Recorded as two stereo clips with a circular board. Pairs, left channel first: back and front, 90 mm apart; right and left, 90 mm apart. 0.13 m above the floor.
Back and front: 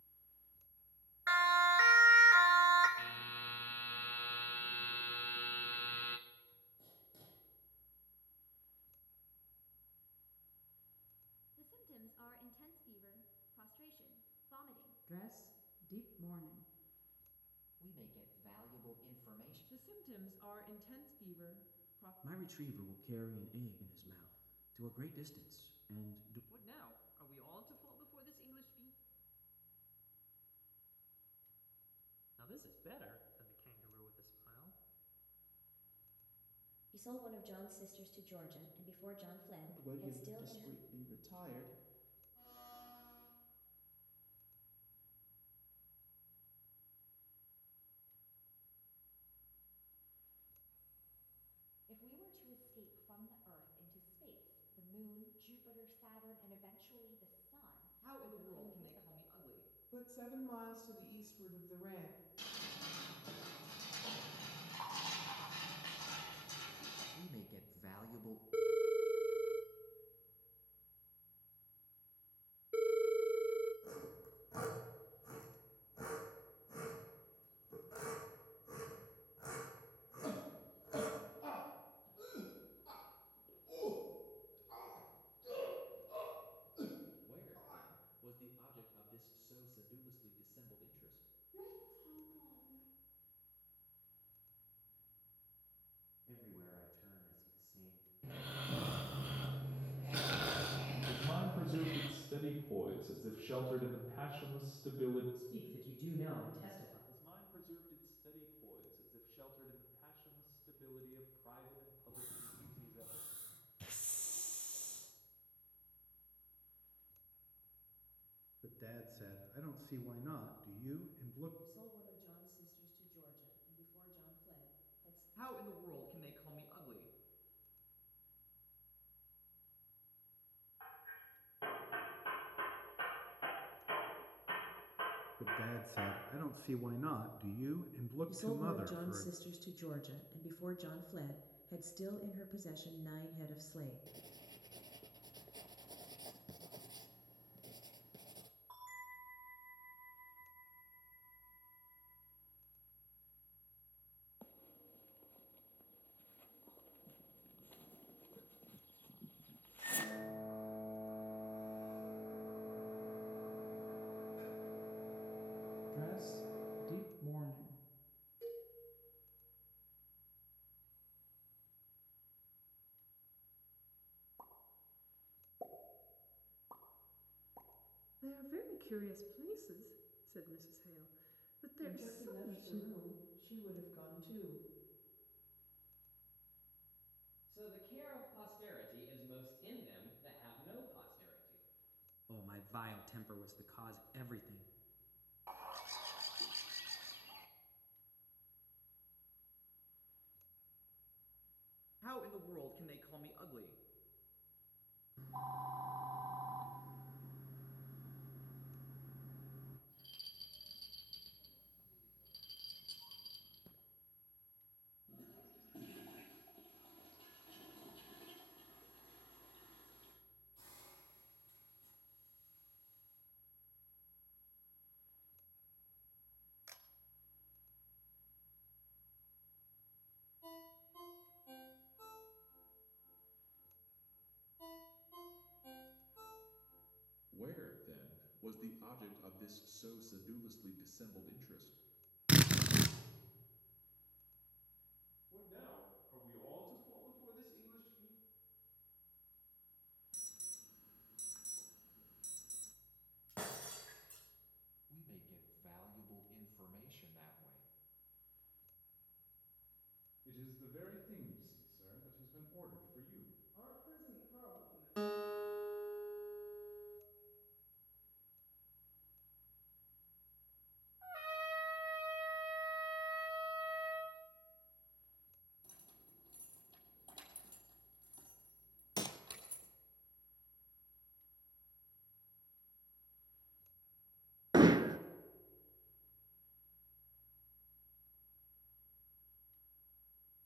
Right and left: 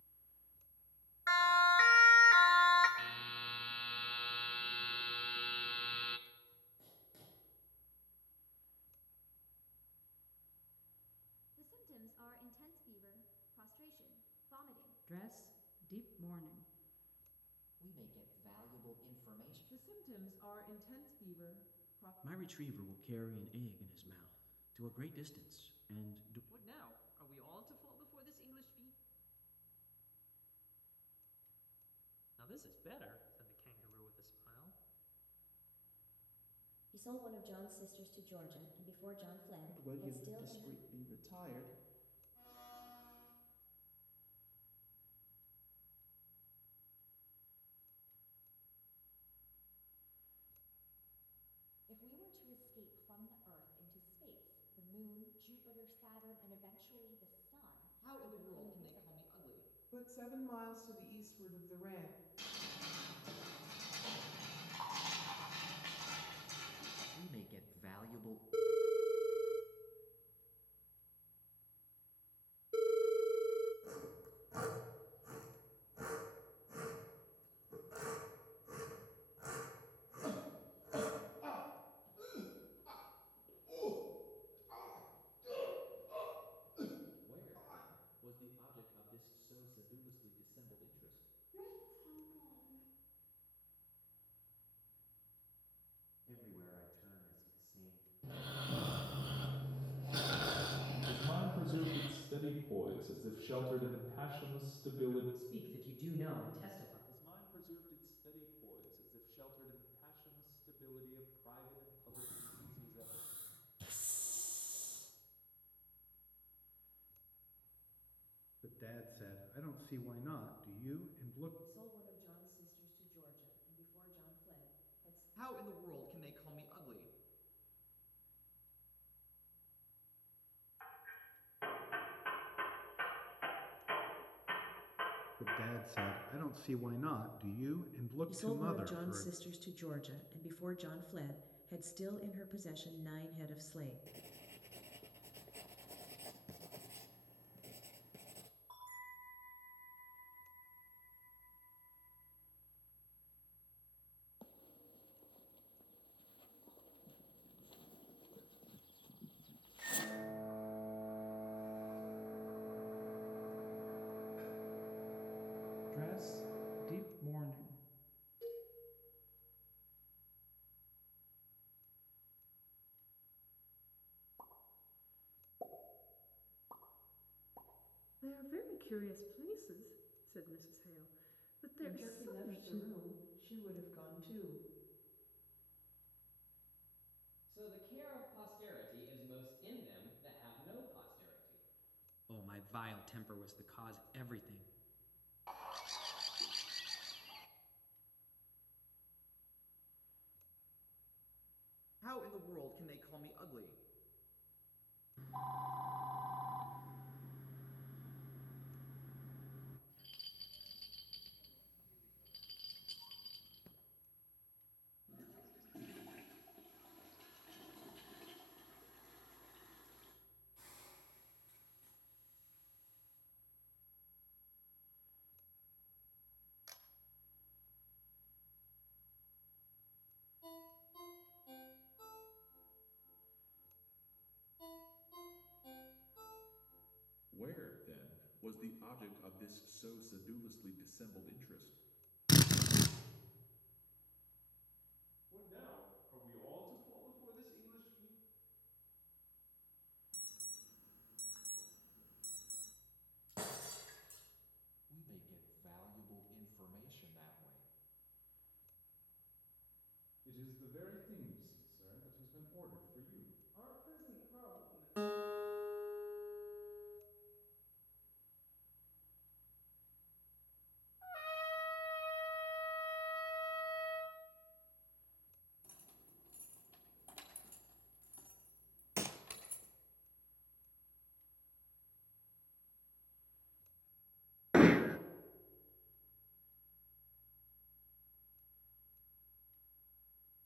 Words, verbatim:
The symptoms are intense fever, prostration, vomiting, stress, deep mourning. We may get valuable information. The symptoms are intense fever. My retriever will carry an egg in his mouth to a great distance and do... What now? Are we all to fall before this English feat? Now this is better, said the kangaroo with a smile. He sold one of John's sisters to Georgia, and before John fled, William still discreetly retired. If we were to escape from the Earth into space, the Moon, Jupiter, Saturn, and eventually the Sun... How in the world can they call me ugly? But seven miles to the eastward of the ramp. We may get valuable... was the object of this so sedulously dissembled interest. Everywhere I turn, I see the same. The mind presumed its steady poise, as if sheltered in the passionless stability. Speak that you do know and testify. His mind preserved its steady poise, as if sheltered in the passionless stability of private and public decencies. But Dad said, I don't see why not, do you? And look... We sold one of John's sisters to Georgia, and before John fled, had... How in the world can they call me ugly? But Dad said, I don't see why not, do you? And look to Mother for... We sold one of John's sisters to Georgia, and before John fled, had still in her possession nine head of slaves. Deep mourning. They are very curious places, said Missus Hale, but there's so much the room, she would have gone too. So the care of posterity is most in them that have no posterity. Oh, my vile temper was the cause of everything. How in the world can they call me ugly? Where, then, was the object of this so sedulously dissembled interest? What now? Are we all to fall before this English king? We may get valuable information that way. It is the very thing, you see, sir, that has been ordered for you. Our present problem...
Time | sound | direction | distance
1.3 | a siren | 50° right | 2 m
3.0 | a buzzer | 155° right | 0.8 m
6.8 | writing | 175° left | 10 m
11.6 | a woman speaking | 125° left | 1.4 m
15.1 | a woman speaking | straight behind | 1.3 m
17.8 | a man speaking | 70° left | 4.5 m
19.7 | a woman speaking | 95° right | 1.2 m
22.2 | a man speaking | 10° left | 1.3 m
26.5 | a man speaking | 155° left | 1.3 m
32.4 | a man speaking | straight ahead | 1.3 m
36.9 | a woman speaking | 80° left | 3.5 m
39.7 | a woman speaking | 40° left | 2.5 m
42.4 | a blender | 155° right | 7 m
51.9 | a woman speaking | 70° left | 4 m
58.0 | a man speaking | 60° right | 4.5 m
59.9 | a woman speaking | 145° right | 3.5 m
62.4 | dripping | 140° left | 5.5 m
67.2 | a man speaking | 155° right | 1.6 m
68.5 | a phone ringing | 70° left | 1.2 m
73.8 | sawing | 140° left | 4 m
80.2 | a shout | 165° right | 4.5 m
87.2 | a man speaking | 95° left | 3.5 m
91.5 | a child speaking | 155° right | 8 m
96.3 | a man speaking | 135° right | 7 m
98.2 | snoring | 65° left | 2.5 m
101.1 | a man speaking | 70° left | 4.5 m
105.3 | a man speaking | 170° left | 7 m
107.1 | a man speaking | 110° right | 5 m
112.1 | a scream | 105° left | 4 m
113.8 | a hiss | 105° left | 1.6 m
118.6 | a man speaking | 35° right | 1.9 m
121.6 | a woman speaking | 155° right | 6 m
125.4 | a man speaking | 175° left | 1.7 m
130.8 | hammering | 170° right | 8.5 m
135.4 | a man speaking | 25° left | 1.2 m
138.3 | a woman speaking | 175° right | 1.6 m
144.1 | writing | 35° left | 0.7 m
148.7 | a bell | 80° left | 8 m
154.4 | a bird | 110° right | 0.7 m
159.8 | a microwave | 160° left | 8 m
165.9 | a woman speaking | 170° left | 2.5 m
168.4 | a cowbell | 125° right | 5.5 m
174.4 | a pop | 55° left | 3 m
178.2 | a woman speaking | 40° right | 1.4 m
181.8 | a woman speaking | 165° right | 7 m
187.5 | a man speaking | 125° left | 5.5 m
192.3 | a man speaking | 10° left | 1.2 m
195.5 | a bird | 10° left | 0.9 m
202.0 | a man speaking | 130° right | 1.3 m
205.2 | a phone ringing | 10° left | 1.2 m
209.9 | a rattle | 15° right | 1.9 m
215.1 | a toilet flushing | 175° left | 3.5 m
220.6 | a hiss | 175° left | 8 m
226.7 | a camera shutter | 55° left | 0.7 m
230.4 | a ringtone | 115° right | 3.5 m
237.3 | a man speaking | 35° right | 2.5 m
242.3 | a drill | 75° right | 0.7 m
245.3 | a man speaking | 140° left | 6 m
250.1 | an alarm | 75° left | 1.0 m
253.3 | breaking glass | 105° left | 5.5 m
254.9 | a man speaking | 75° left | 4 m
260.2 | a man speaking | 70° left | 5 m
263.5 | a woman speaking | 175° right | 5 m
265.0 | a guitar | 115° left | 1.1 m
271.0 | a trumpet | 50° right | 2.5 m
275.6 | keys jangling | 25° left | 2.5 m
279.0 | a gunshot | 145° left | 0.8 m
284.5 | hammering | 15° left | 0.6 m